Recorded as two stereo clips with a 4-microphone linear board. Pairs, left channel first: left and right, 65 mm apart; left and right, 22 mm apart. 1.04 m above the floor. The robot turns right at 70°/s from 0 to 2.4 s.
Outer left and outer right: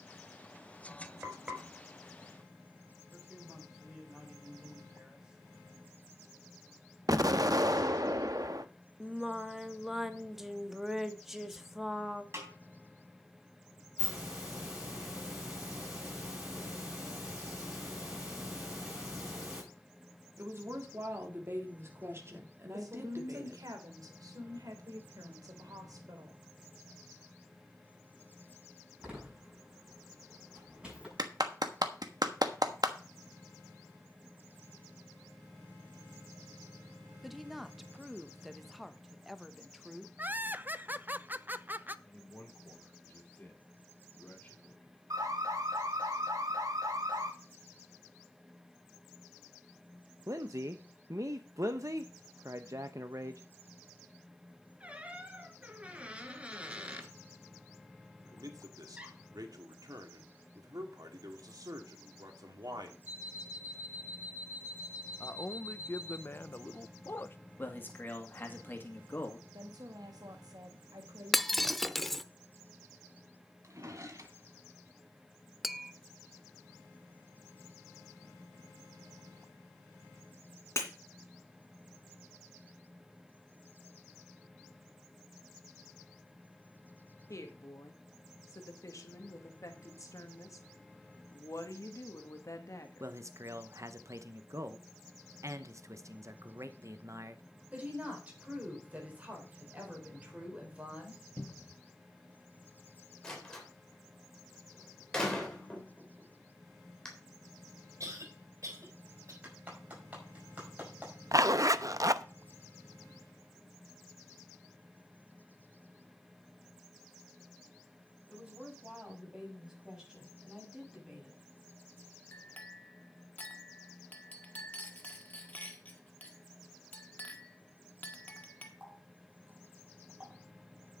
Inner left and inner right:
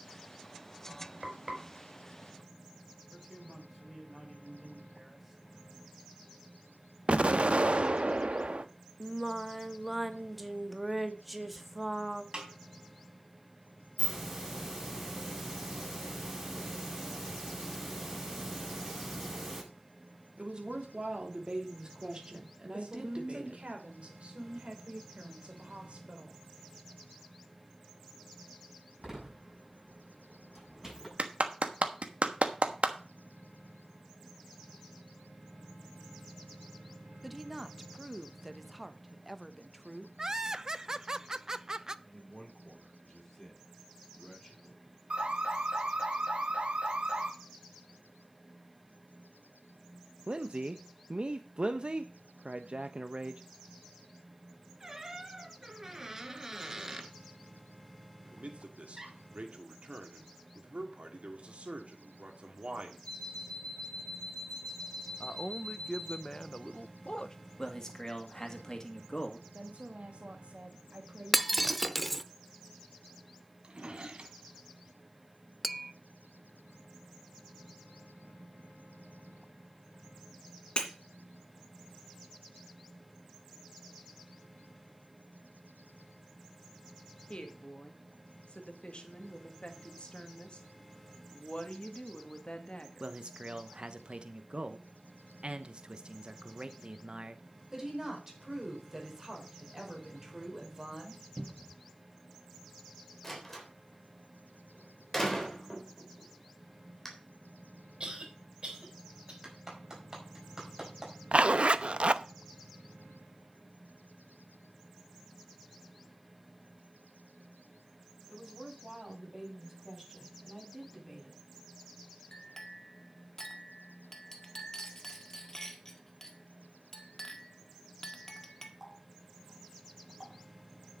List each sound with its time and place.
1.2 s frying: 35° right (ahead or behind), 4.5 m; by 1.6 s 10° right (ahead or behind), 4.5 m
3.1 s a man speaking: 15° right (ahead or behind), 4 m
7.1 s an explosion: 70° right (ahead or behind), 0.8 m
9.0 s singing: 5° right (ahead or behind), 0.9 m
12.3 s a snare drum: 40° right (ahead or behind), 3.5 m
14.0 s a hiss: 10° right (ahead or behind), 6 m
20.4 s a woman speaking: 40° right (ahead or behind), 3 m
22.7 s a woman speaking: 70° right (ahead or behind), 3 m
29.0 s a door slam: 15° right (ahead or behind), 7 m
31.2 s a clap: 85° right, 1.2 m
37.2 s a woman speaking: centre (ahead or behind), 0.9 m
40.2 s laughter: 30° right (ahead or behind), 0.6 m
42.0 s a man speaking: 25° left (ahead or behind), 3.5 m
45.1 s an alarm: 65° right (ahead or behind), 1.8 m
50.3 s a man speaking: 55° right (ahead or behind), 0.7 m
54.8 s a squeak: 20° right (ahead or behind), 1.7 m
58.2 s a man speaking: 75° right (ahead or behind), 2.5 m
63.1 s an alarm clock: 60° left (ahead or behind), 3 m
65.2 s a man speaking: 35° left (ahead or behind), 0.5 m
67.6 s a man speaking: 30° left (ahead or behind), 2 m
69.5 s a woman speaking: 80° right, 1.2 m
71.3 s breaking glass: centre (ahead or behind), 0.7 m
73.6 s a drawer: 55° right (ahead or behind), 1.9 m
75.6 s tapping: centre (ahead or behind), 0.6 m
80.8 s breaking glass: 45° left (ahead or behind), 2.5 m
87.3 s a woman speaking: 55° left (ahead or behind), 1.7 m
93.0 s a man speaking: 50° right (ahead or behind), 0.9 m
97.7 s a woman speaking: 25° right (ahead or behind), 4.5 m
101.4 s a cupboard door: 35° left (ahead or behind), 0.6 m
103.2 s a door slam: 10° left (ahead or behind), 3.5 m
108.0 s a cough: 50° right (ahead or behind), 4 m
109.4 s a clap: 20° right (ahead or behind), 5 m
111.3 s a zipper: 60° right (ahead or behind), 0.5 m
118.3 s a woman speaking: 10° right (ahead or behind), 6 m
122.3 s a clink: 25° left (ahead or behind), 1.6 m
128.8 s a running tap: 25° right (ahead or behind), 6 m